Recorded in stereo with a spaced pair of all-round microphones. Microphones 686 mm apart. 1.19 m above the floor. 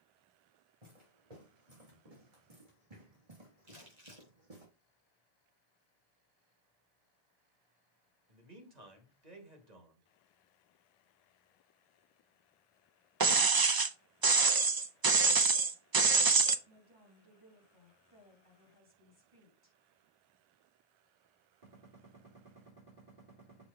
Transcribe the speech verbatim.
In the meantime, day had dawned. Madame de Villefort fell at her husband's feet.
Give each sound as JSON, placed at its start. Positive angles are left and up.
{"t": 0.8, "sound": "footsteps", "side_deg": -60, "distance_m": 4.0}
{"t": 3.7, "sound": "crumpling", "side_deg": -75, "distance_m": 3.5}
{"t": 8.3, "sound": "a man speaking", "side_deg": -75, "distance_m": 1.9}
{"t": 13.2, "sound": "breaking glass", "side_deg": -35, "distance_m": 0.5}
{"t": 16.7, "sound": "a woman speaking", "side_deg": -50, "distance_m": 3.0}
{"t": 21.6, "sound": "a gunshot", "side_deg": -85, "distance_m": 2.5}